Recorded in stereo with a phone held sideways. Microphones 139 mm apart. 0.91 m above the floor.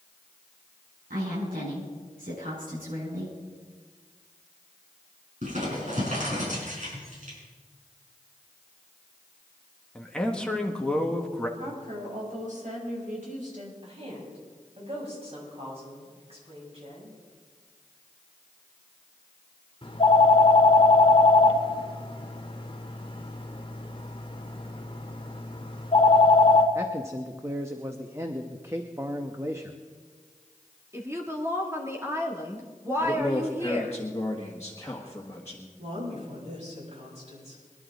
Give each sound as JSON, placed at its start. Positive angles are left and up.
{"t": 1.1, "sound": "a woman speaking", "side_deg": -85, "distance_m": 7.0}
{"t": 5.4, "sound": "crumpling", "side_deg": -60, "distance_m": 6.0}
{"t": 9.9, "sound": "a man speaking", "side_deg": 5, "distance_m": 1.6}
{"t": 11.6, "sound": "a woman speaking", "side_deg": -65, "distance_m": 6.0}
{"t": 13.8, "sound": "a woman speaking", "side_deg": -45, "distance_m": 7.5}
{"t": 19.8, "sound": "a phone ringing", "side_deg": 35, "distance_m": 1.3}
{"t": 26.8, "sound": "a man speaking", "side_deg": -20, "distance_m": 0.9}
{"t": 30.9, "sound": "a woman speaking", "side_deg": -20, "distance_m": 2.5}
{"t": 33.0, "sound": "a man speaking", "side_deg": 20, "distance_m": 1.5}
{"t": 35.8, "sound": "a woman speaking", "side_deg": -55, "distance_m": 7.0}